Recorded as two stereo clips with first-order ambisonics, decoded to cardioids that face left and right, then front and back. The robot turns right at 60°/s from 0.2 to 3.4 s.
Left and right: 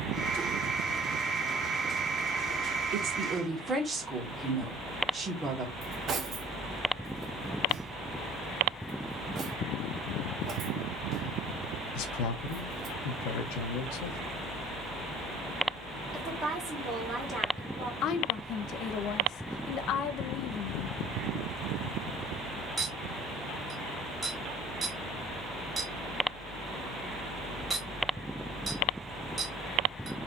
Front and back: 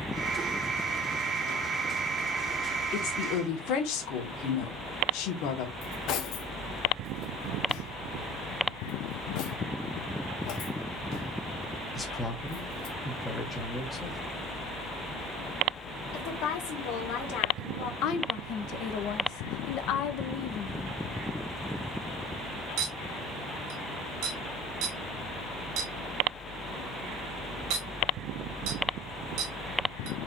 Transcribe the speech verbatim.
It's the early French school, you know, she brought up. This property, Professor John Wilson. If the bicycle lie down, well, I brought him to Edelweiss, and I believe in him.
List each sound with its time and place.
2.9 s a woman speaking: 45° right, 1.6 m; by 5.7 s 15° right, 1.6 m
5.8 s cutlery clinking: 30° right, 1.0 m
11.9 s a man speaking: 80° left, 0.8 m
16.1 s a woman speaking: 20° right, 1.9 m
18.0 s a woman speaking: 40° left, 0.7 m
22.8 s a clink: 165° right, 1.6 m